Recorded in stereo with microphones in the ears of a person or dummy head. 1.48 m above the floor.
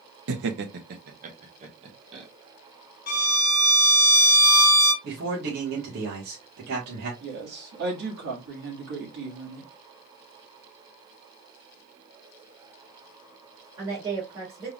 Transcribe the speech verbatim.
Before digging into the ice, the captain had... Yes, I do comprehend a great deal in it. On that day of Clark's visit,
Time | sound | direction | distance
0.3 | laughter | 80° right | 1.1 m
3.1 | a violin | 55° left (ahead or behind) | 1.5 m
5.0 | a man speaking | 60° right (ahead or behind) | 1.9 m
7.2 | a woman speaking | 70° right (ahead or behind) | 2.5 m
13.8 | a woman speaking | 20° right (ahead or behind) | 2.5 m